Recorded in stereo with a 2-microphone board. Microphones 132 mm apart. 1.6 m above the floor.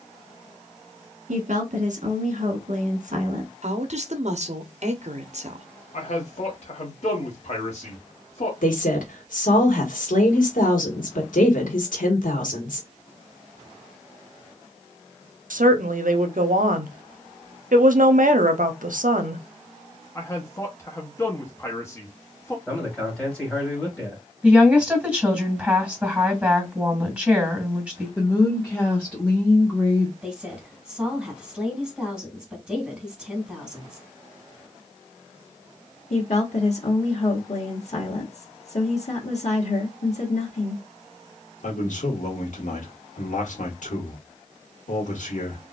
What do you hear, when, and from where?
1.3 s a woman speaking: 65° right (ahead or behind), 1.5 m
3.6 s a woman speaking: 60° right (ahead or behind), 0.9 m
5.9 s a man speaking: 55° left (ahead or behind), 1.4 m
8.6 s a woman speaking: 80° left, 1.6 m
15.5 s a woman speaking: 85° right, 0.7 m
20.1 s a man speaking: 20° left (ahead or behind), 0.9 m
22.7 s a man speaking: 5° left (ahead or behind), 1.9 m
24.4 s a woman speaking: 10° right (ahead or behind), 2.5 m
28.2 s a woman speaking: 10° left (ahead or behind), 1.1 m
30.2 s a woman speaking: 10° right (ahead or behind), 2.5 m
36.1 s a woman speaking: 55° left (ahead or behind), 1.3 m
41.6 s a man speaking: 70° left (ahead or behind), 1.6 m